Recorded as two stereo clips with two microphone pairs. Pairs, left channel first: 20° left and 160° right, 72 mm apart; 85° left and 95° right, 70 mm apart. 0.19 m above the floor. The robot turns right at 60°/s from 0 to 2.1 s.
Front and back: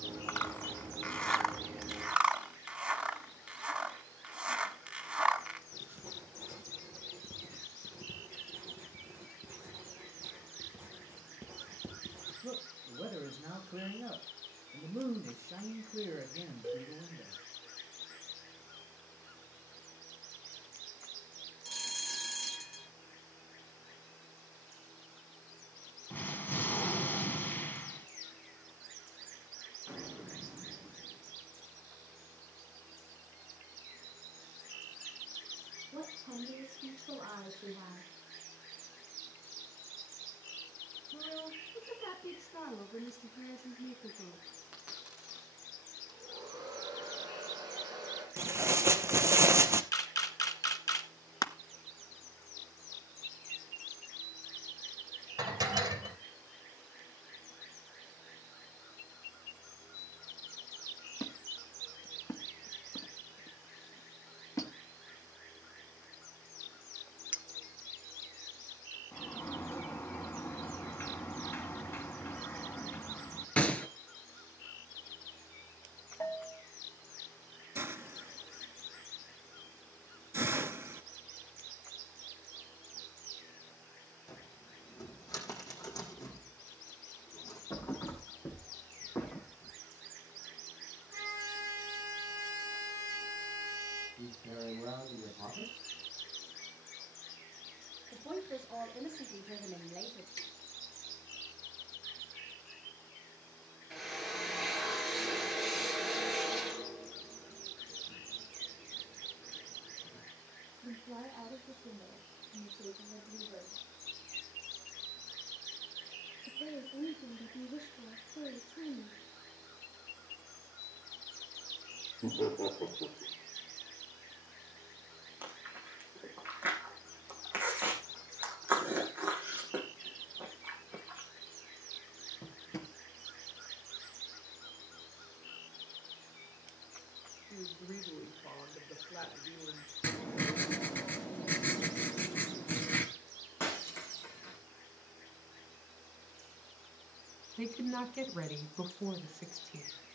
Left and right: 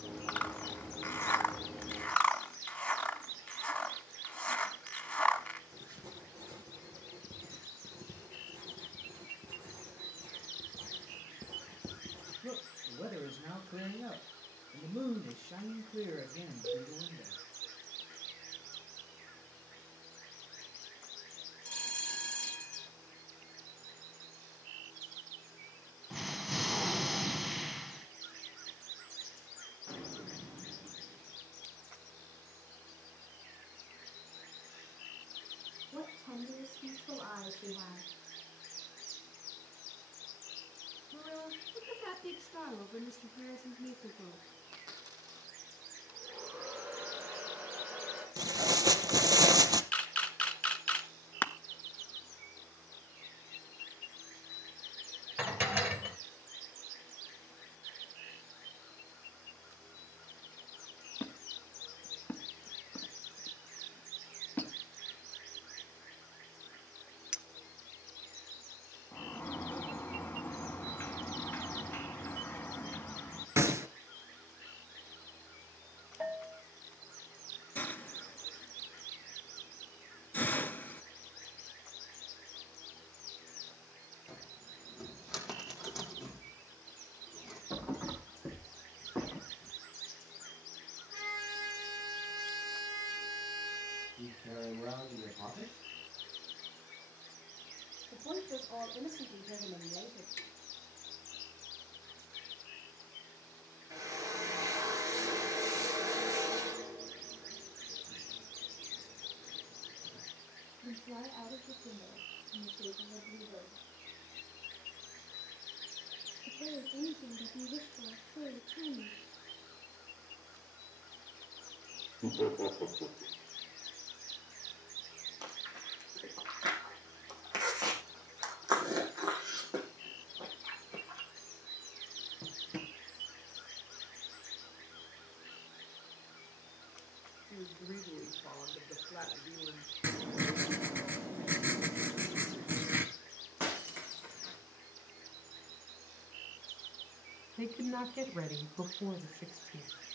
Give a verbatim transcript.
Look, the weather is now clearing up, and the moon is shining clear again through the window. What tender, peaceful eyes she has. Marilla, look at that big star over Mister Harrison's microscope. You carry around in your pockets? The point was all innocently driven and related. We fly out of this window in the shape of a bluebird. If there is anything that you wish for, pray, tell me. She was greedily fond of the flat Zealand. They could not get ready before the sixteenth.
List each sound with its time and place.
0.3 s a zipper: 30° left, 1.1 m; by 5.6 s 140° left, 1.1 m
5.7 s writing: 100° right, 3.5 m
12.4 s a man speaking: 120° right, 4.5 m
16.6 s a cowbell: 105° right, 6.5 m
21.6 s a bell: 110° left, 1.1 m
26.1 s an explosion: 10° right, 0.6 m
29.9 s an explosion: 105° right, 7 m
35.9 s a woman speaking: 155° right, 5.5 m
41.1 s a woman speaking: 5° right, 2.5 m
44.7 s a dropped coin: 90° right, 6 m
46.1 s a hair dryer: 160° right, 4 m
48.4 s tearing paper: 115° right, 1.0 m
49.9 s a camera shutter: 15° left, 1.7 m
51.4 s crushing: 20° left, 0.8 m
55.4 s dishes clattering: 155° right, 3 m
61.2 s a squeak: 30° left, 1.4 m
67.3 s a clink: 150° right, 0.6 m
69.1 s a sliding door: 45° left, 1.2 m
73.6 s a gunshot: 55° right, 1.1 m
76.2 s a bell: 30° right, 1.9 m
77.8 s a hiss: 150° left, 0.6 m
84.3 s a cupboard door: 15° right, 5 m
87.7 s a thud: 35° right, 6 m
91.1 s a trumpet: 115° right, 8 m
94.2 s a man speaking: 150° right, 5.5 m
98.1 s a woman speaking: 90° right, 3.5 m
100.4 s tapping: 35° left, 2.5 m
103.9 s a drill: 75° right, 2.5 m
110.8 s a woman speaking: 115° right, 9 m
116.5 s a woman speaking: 20° left, 3 m
122.2 s laughter: 15° left, 3 m
125.4 s chewing: 100° right, 4 m
132.4 s a drawer: 25° right, 2.5 m
137.5 s a woman speaking: 40° left, 2.5 m
140.0 s writing: 45° right, 1.7 m
143.6 s breaking glass: 40° right, 6.5 m
147.6 s a woman speaking: 80° right, 1.6 m